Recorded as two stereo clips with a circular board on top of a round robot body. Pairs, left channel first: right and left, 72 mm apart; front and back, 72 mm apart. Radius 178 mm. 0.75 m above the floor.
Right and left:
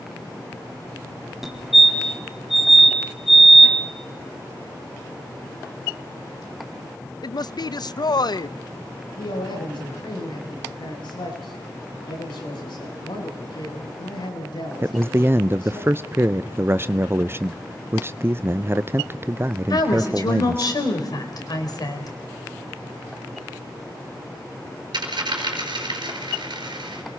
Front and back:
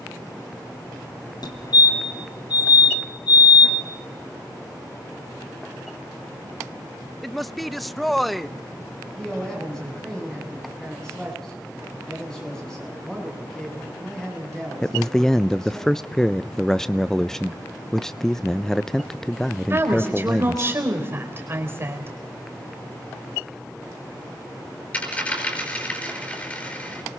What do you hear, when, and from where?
1.4 s a fire alarm: 5° left, 3.5 m
7.2 s a man speaking: 90° right, 0.8 m
9.2 s a man speaking: 80° right, 8 m
14.8 s a man speaking: 80° left, 0.7 m
19.7 s a woman speaking: 120° right, 4.5 m
24.9 s a dropped coin: 70° left, 5 m